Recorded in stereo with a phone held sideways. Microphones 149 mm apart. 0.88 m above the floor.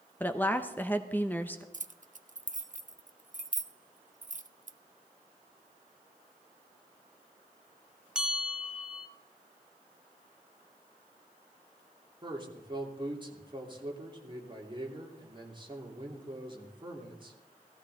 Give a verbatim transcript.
But at last the head bee nurse First, the felt boots and felt slippers made by Jaeger, and then summer wind clothes and fur mitts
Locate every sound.
0.2 s a woman speaking: 10° left (ahead or behind), 0.8 m
1.7 s keys jangling: 55° right (ahead or behind), 0.6 m
8.2 s a bell: 5° right (ahead or behind), 1.5 m
12.2 s a man speaking: 30° right (ahead or behind), 2.5 m